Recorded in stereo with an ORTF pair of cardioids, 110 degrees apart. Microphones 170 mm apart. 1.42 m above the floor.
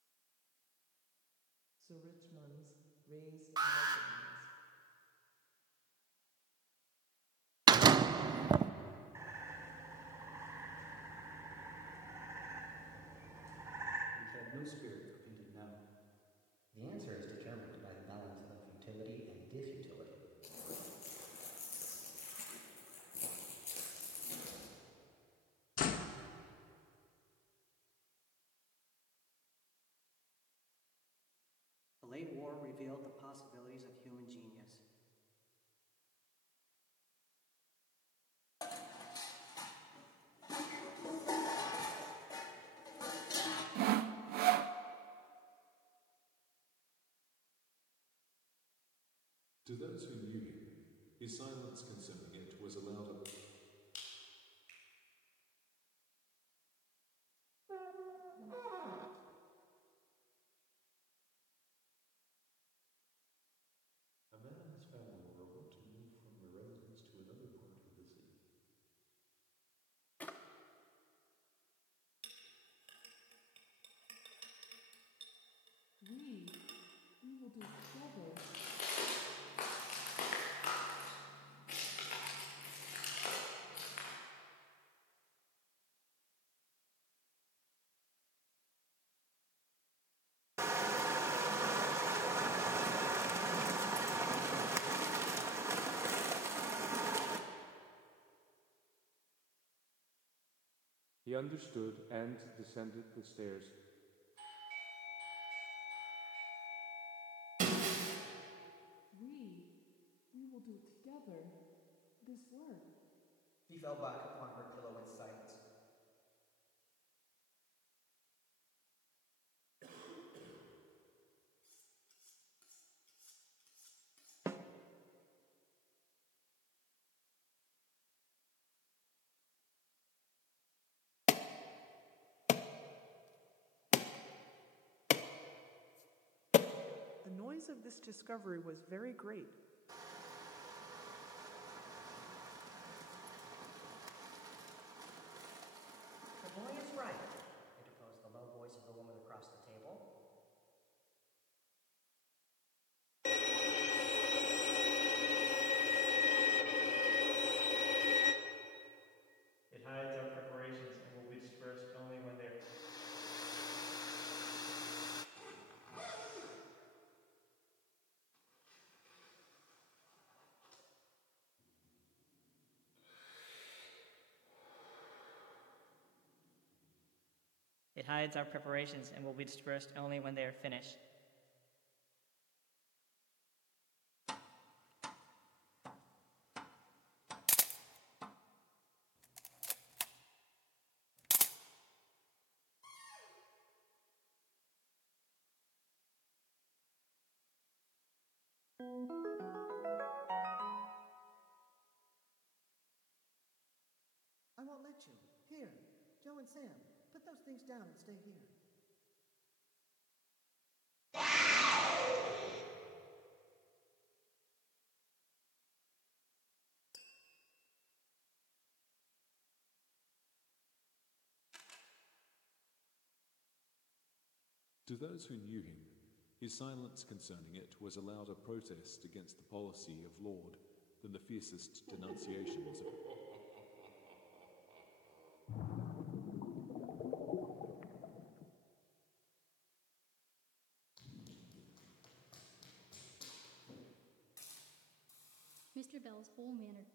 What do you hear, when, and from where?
1.8 s a woman speaking: 20° right, 1.9 m
3.6 s an alarm: 25° right, 2 m
7.7 s a door slam: 25° right, 0.5 m
9.2 s a bird: 15° right, 4 m
14.1 s a man speaking: 20° right, 3.5 m
16.7 s a man speaking: 30° right, 6 m
20.4 s crumpling: 45° left, 8.5 m
25.8 s a door slam: 55° left, 1.5 m
32.0 s a man speaking: 5° left, 3.5 m
38.6 s dishes clattering: 25° left, 1.9 m
43.8 s sawing: 70° right, 0.8 m
49.7 s a man speaking: 35° right, 4.5 m
53.2 s a finger snap: 50° left, 7 m
54.7 s a finger snap: 60° right, 7.5 m
57.7 s a squeak: 20° right, 1.4 m
64.3 s a man speaking: 40° right, 5 m
70.2 s a drawer: 10° left, 1.7 m
72.2 s a clink: 35° right, 4 m
76.0 s a woman speaking: 50° left, 2.5 m
77.6 s footsteps: 55° left, 6.5 m
90.6 s crushing: 15° right, 1.8 m
101.3 s a man speaking: 35° right, 0.9 m
104.4 s a doorbell: 65° right, 7.5 m
107.6 s breaking glass: 50° right, 4 m
109.1 s a woman speaking: 70° left, 1.5 m
113.7 s a man speaking: 20° left, 5.5 m
119.8 s a cough: 55° right, 8 m
121.6 s cutlery clinking: 10° left, 6.5 m
124.5 s a snare drum: 15° right, 1.1 m
131.3 s an alarm: 50° left, 0.7 m
137.2 s a woman speaking: 15° right, 1.0 m
139.9 s crushing: 20° right, 2.5 m
146.4 s a man speaking: 5° right, 6 m
153.2 s a violin: 50° left, 1.6 m
159.7 s a man speaking: 10° left, 6.5 m
162.6 s a hair dryer: 25° left, 0.8 m
165.3 s a zipper: 10° left, 4.5 m
171.6 s breathing: 45° left, 10 m
178.0 s a man speaking: 65° right, 0.8 m
184.3 s tapping: straight ahead, 0.8 m
187.5 s a camera shutter: straight ahead, 0.5 m
192.8 s a cupboard door: 25° left, 6 m
198.8 s a ringtone: 15° right, 1.3 m
204.6 s a man speaking: 20° right, 1.8 m
211.1 s a scream: straight ahead, 2.5 m
216.9 s tapping: 25° left, 3 m
221.5 s a camera shutter: straight ahead, 3 m
224.9 s a man speaking: 35° left, 1.0 m
231.9 s laughter: 30° right, 4.5 m
235.5 s a splash: 55° left, 0.9 m
241.0 s running footsteps: 30° left, 4.5 m
244.4 s a hiss: 20° left, 9 m
245.8 s a woman speaking: 50° right, 0.7 m